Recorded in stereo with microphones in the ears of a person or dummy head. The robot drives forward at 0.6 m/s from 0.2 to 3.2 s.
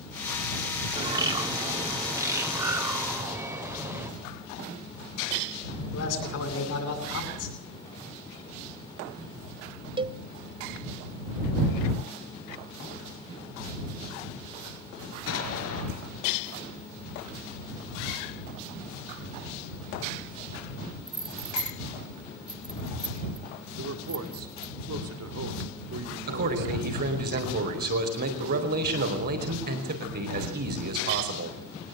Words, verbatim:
Let us know what they thought about the comments. Accordingly, he framed his inquiry so as to make the revelation of a latent antipathy as easy as possible.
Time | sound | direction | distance
1.0 | a bird | 25° right (ahead or behind) | 1.5 m
5.9 | a man speaking | 85° left | 9 m
10.0 | a cowbell | 25° right (ahead or behind) | 0.8 m
15.3 | an explosion | 80° left | 6 m
21.1 | keys jangling | 5° right (ahead or behind) | 3 m
23.8 | a man speaking | 85° right | 3.5 m
26.3 | a man speaking | 50° right (ahead or behind) | 4.5 m